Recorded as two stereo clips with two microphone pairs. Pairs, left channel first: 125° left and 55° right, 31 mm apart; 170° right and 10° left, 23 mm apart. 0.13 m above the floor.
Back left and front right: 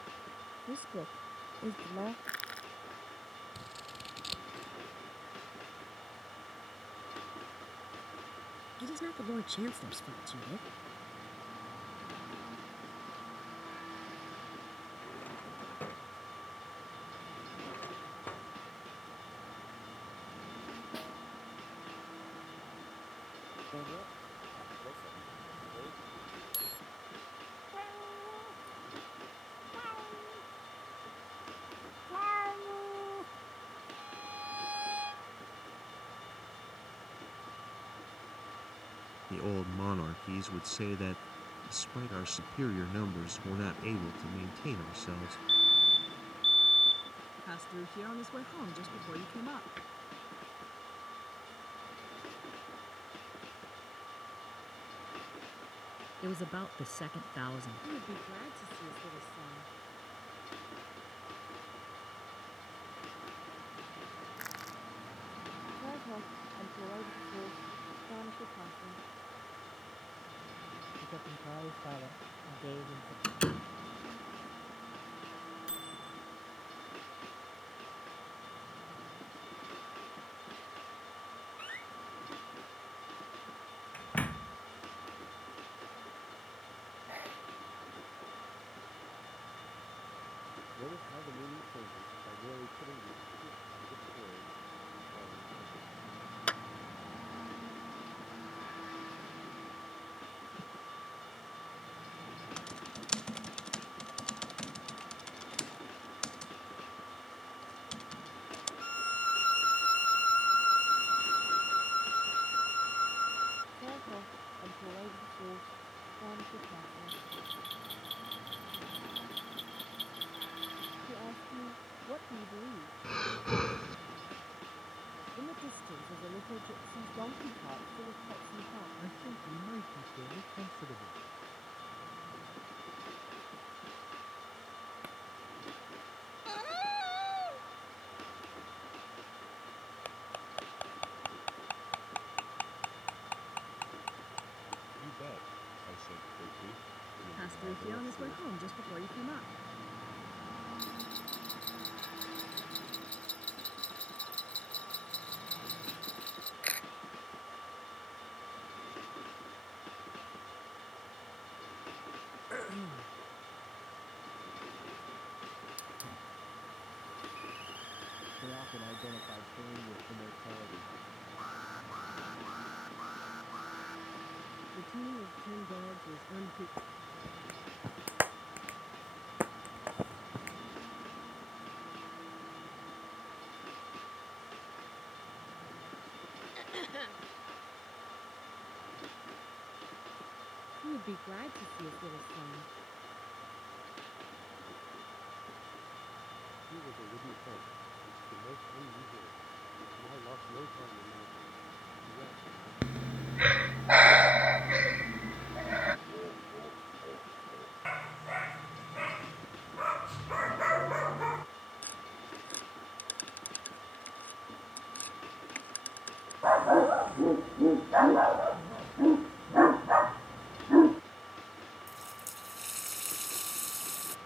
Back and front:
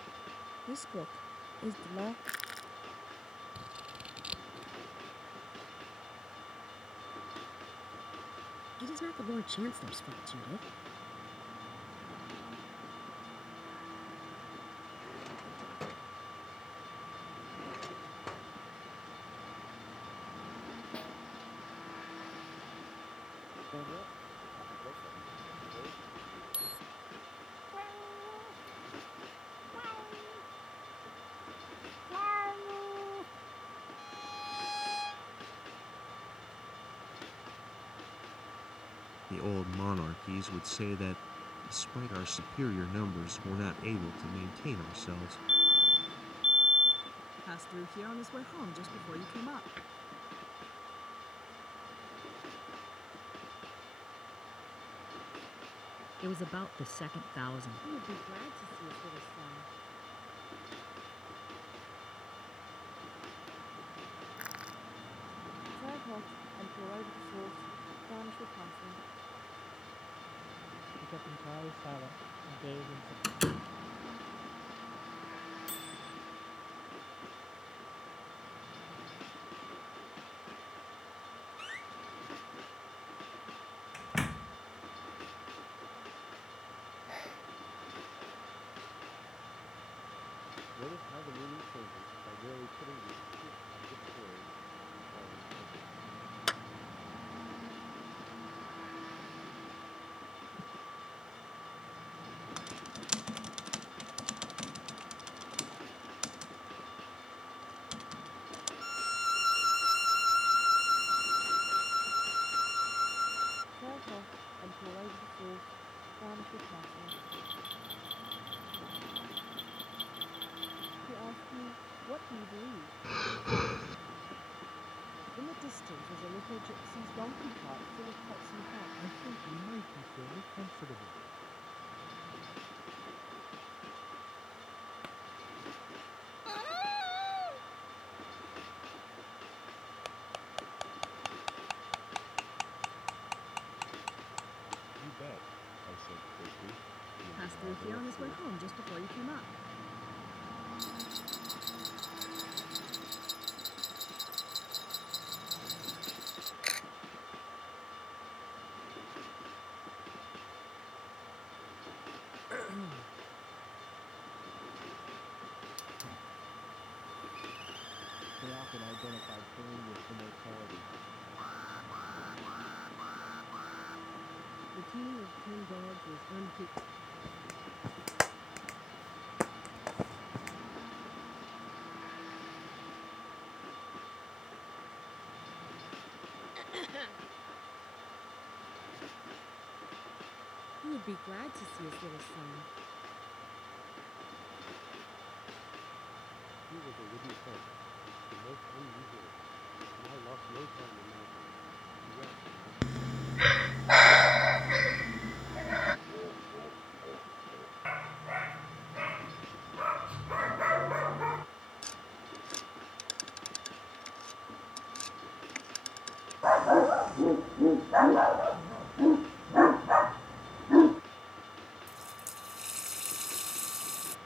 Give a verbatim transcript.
This book is the law. It is not the Lord Chancellor's fault, Judith. The old monarchies would say that, despite our superior numbers, we're not able to maintain ourselves. Passed through here on his way home just before you came up. It was about the second thousand. He would be glad to see his little son. Drive home and pull over the source. Promise with Thompson. He kept entirely silent and gazed into surprise. Notice how the meaning changes by really putting the story on the He asked me, what do you believe? In the distance was a little gypsy's donkey cart full of pots and pans. I think we might be fairly comfortable. You bet, I said quickly. Passed through here on his way home just before you came up. They often identified pain with immortality. The team of ten dogs was unfit. He would be glad to see his little son. He was a wooden son, the most unusual, and I lost no time in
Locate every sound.
0.7 s a woman speaking: 75° right
2.2 s crushing: 110° left
3.5 s scissors: 35° left
8.8 s a woman speaking: 130° right
14.9 s a drawer: 110° left
20.9 s a snare drum: 140° right
23.7 s a bicycle bell: 30° left
27.7 s a cat meowing: 25° left
34.0 s a violin: 85° right
39.3 s a man speaking: 5° right
45.5 s a fire alarm: 45° left
47.5 s a woman speaking: 105° left
49.8 s a cupboard door: 5° left
56.2 s a man speaking: 175° right
57.8 s a woman speaking: 30° left
64.4 s crushing: 35° left
65.8 s a woman speaking: 75° left
71.0 s a man speaking: 140° left
73.2 s a door slam: 110° left
75.7 s a microwave: 95° right
81.6 s a door slam: 90° left
87.1 s whispering: 55° right
90.8 s a man speaking: 65° right
96.5 s a clap: 115° left
100.6 s a whoosh: 15° right
102.6 s typing on a keyboard: 60° left
108.8 s a violin: 120° left
113.7 s a woman speaking: 55° right
117.1 s a bell: 35° left
121.1 s a woman speaking: 25° right
123.0 s breathing: 140° left
125.4 s a woman speaking: 35° right
129.0 s a man speaking: 165° left
135.0 s a pop: 40° right
136.4 s a scream: straight behind
140.1 s cutlery clinking: 100° left
145.0 s a man speaking: 175° right
147.4 s a woman speaking: 5° right
150.8 s a bell: 85° left
156.6 s a camera shutter: 140° left
162.5 s throat clearing: 55° left
165.8 s a hiss: 20° right
168.4 s a man speaking: 65° left
171.4 s an alarm: 45° left
174.7 s a woman speaking: 15° left
176.8 s a clap: 60° right
186.6 s throat clearing: 65° left
190.8 s a woman speaking: 85° right
196.7 s a man speaking: 135° left
202.8 s breathing: 55° right
206.1 s laughter: 170° right
207.8 s a dog barking: 35° left
211.8 s tapping: 145° left
216.4 s a dog barking: 35° right
221.9 s a running tap: 40° left